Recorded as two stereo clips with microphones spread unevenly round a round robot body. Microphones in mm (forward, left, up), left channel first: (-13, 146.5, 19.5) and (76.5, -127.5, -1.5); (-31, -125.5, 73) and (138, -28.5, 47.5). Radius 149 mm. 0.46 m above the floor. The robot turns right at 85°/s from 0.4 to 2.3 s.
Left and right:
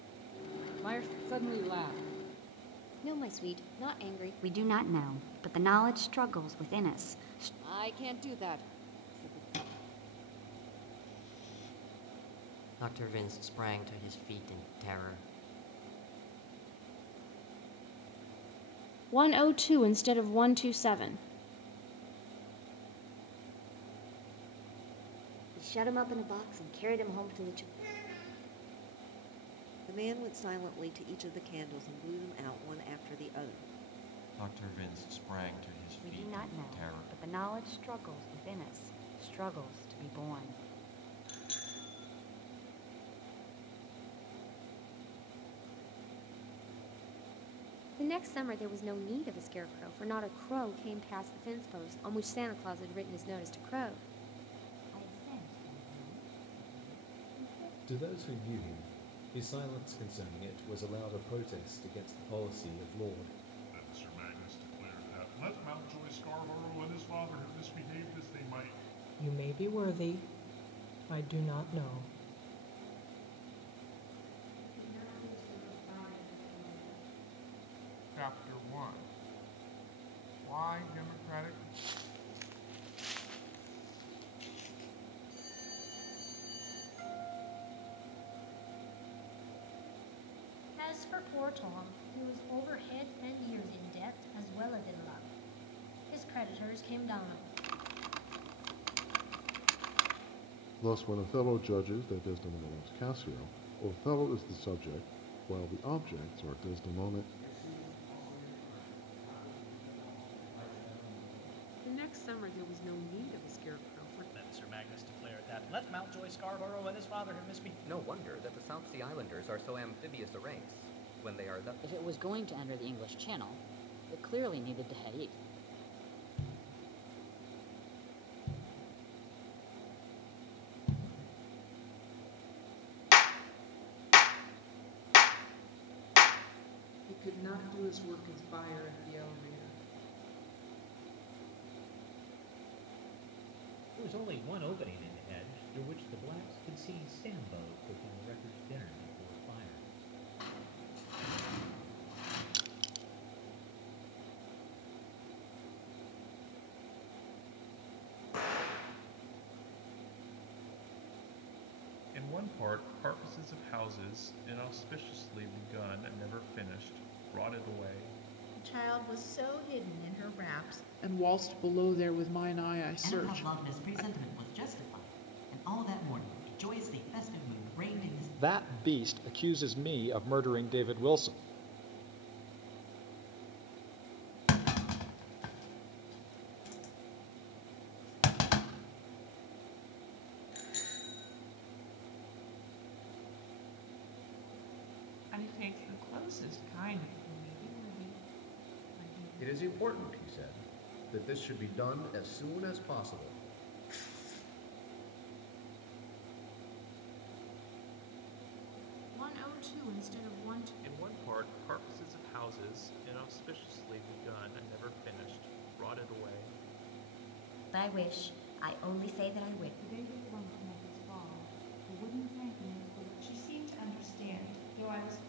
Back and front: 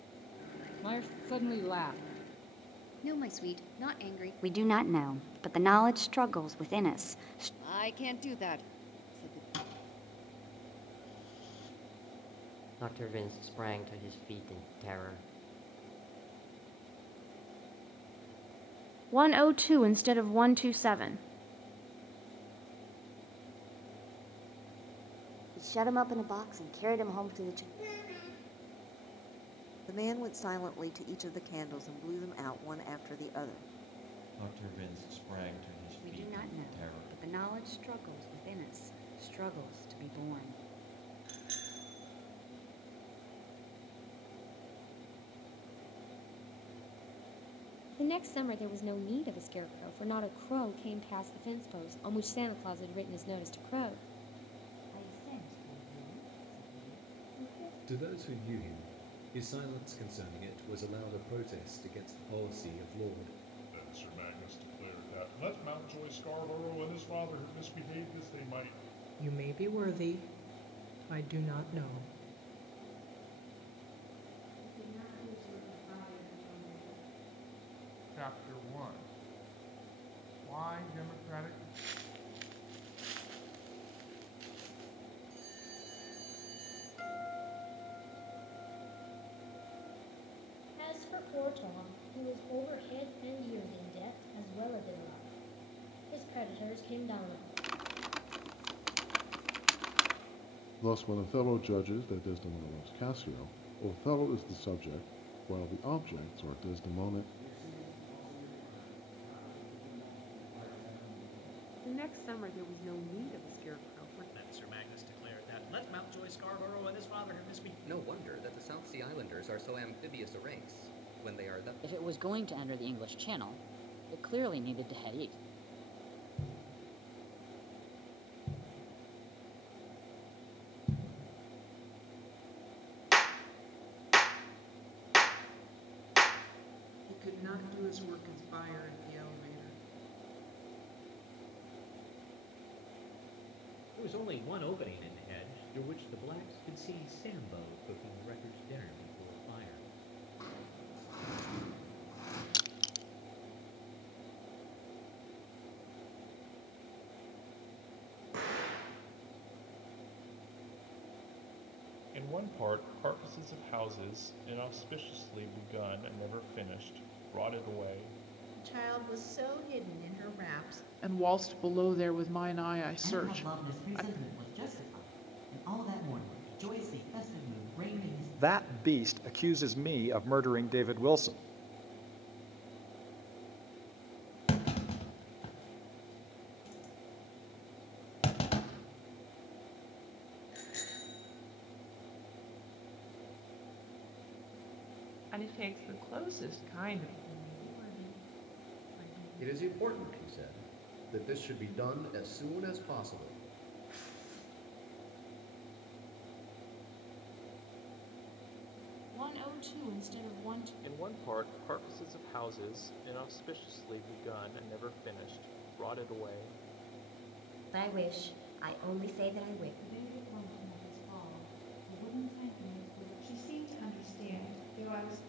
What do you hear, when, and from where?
0.8 s a man speaking: 165° right, 1.3 m; by 2.0 s 65° right, 1.3 m
3.0 s a woman speaking: straight behind, 1.1 m
4.4 s a woman speaking: 50° right, 1.2 m
7.6 s a woman speaking: 120° right, 0.9 m
9.5 s a thud: 175° left, 2.5 m
12.8 s a man speaking: 120° left, 1.5 m
19.1 s a woman speaking: 70° left, 0.7 m
25.6 s a woman speaking: 30° right, 1.7 m
27.7 s a child speaking: 95° right, 6 m
29.9 s a woman speaking: 75° right, 1.2 m
34.4 s a man speaking: 85° left, 2.5 m
36.0 s a woman speaking: 10° left, 1.7 m
41.2 s a bicycle bell: 35° left, 8.5 m
47.9 s a woman speaking: 150° right, 0.9 m
54.9 s a woman speaking: 100° right, 4 m
57.9 s a man speaking: 35° left, 2 m
63.7 s a man speaking: 95° right, 3.5 m
69.2 s a woman speaking: 35° left, 2 m
74.6 s a woman speaking: 120° left, 8.5 m
78.2 s a man speaking: 120° left, 3 m
81.7 s footsteps: straight ahead, 3 m; by 84.9 s 45° left, 2.5 m
85.3 s a bell: 45° left, 6 m
87.0 s a guitar: 60° right, 7 m
90.8 s a woman speaking: 145° left, 3 m
97.6 s typing on a keyboard: 55° right, 1.1 m
100.8 s a man speaking: 170° left, 0.9 m
107.4 s a man speaking: 100° left, 8.5 m
111.8 s a woman speaking: 125° left, 1.4 m
114.3 s a man speaking: 160° right, 3 m
117.9 s a man speaking: 10° left, 2.5 m
121.8 s a man speaking: 10° right, 0.9 m
126.4 s a thud: 135° left, 4 m
133.1 s a clap: 115° left, 1.1 m
137.1 s a woman speaking: 30° left, 6.5 m
144.0 s a man speaking: 125° right, 1.6 m
150.4 s a sliding door: 130° left, 4 m
152.5 s crushing: 95° right, 0.6 m
158.3 s an explosion: 70° left, 9 m
162.1 s a man speaking: 20° right, 2.5 m
168.6 s a woman speaking: 60° left, 2.5 m
171.0 s a woman speaking: 115° left, 1.0 m
173.0 s a man speaking: 105° left, 5.5 m
178.4 s a man speaking: 20° right, 1.1 m
184.5 s a clunk: 140° left, 1.3 m
190.5 s a bicycle bell: 165° left, 10 m
195.3 s a woman speaking: 50° right, 2.5 m
197.2 s a woman speaking: 175° left, 3 m
199.4 s a man speaking: 60° left, 2.5 m
203.9 s tearing paper: 115° left, 6 m
209.1 s a woman speaking: 30° right, 4.5 m
210.8 s a man speaking: 80° right, 2.0 m
217.7 s a woman speaking: 65° left, 2.5 m
219.8 s a woman speaking: 165° right, 4.5 m
223.2 s a woman speaking: 145° left, 9.5 m